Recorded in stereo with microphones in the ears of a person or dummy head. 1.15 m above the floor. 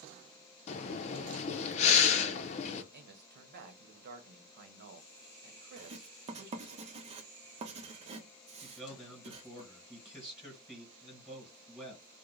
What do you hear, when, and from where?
0.7 s breathing: 35° left (ahead or behind), 0.5 m
2.9 s a man speaking: 55° right (ahead or behind), 0.9 m
5.8 s writing: 35° right (ahead or behind), 0.6 m
8.6 s a man speaking: 5° left (ahead or behind), 1.3 m